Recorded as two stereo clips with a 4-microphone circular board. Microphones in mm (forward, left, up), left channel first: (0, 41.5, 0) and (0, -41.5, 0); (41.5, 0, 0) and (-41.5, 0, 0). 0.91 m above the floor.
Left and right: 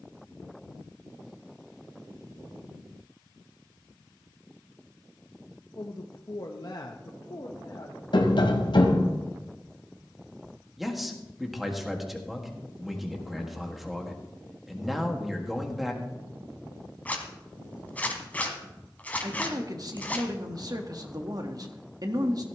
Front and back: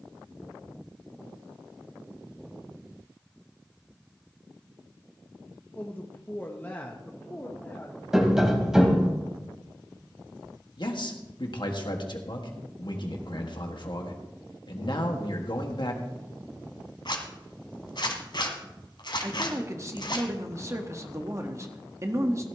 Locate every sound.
5.8 s a man speaking: 65° left, 0.9 m
8.1 s tapping: 95° left, 1.8 m
10.8 s a man speaking: 5° right, 1.7 m
17.1 s a zipper: 20° left, 1.6 m
19.2 s a man speaking: 130° right, 1.4 m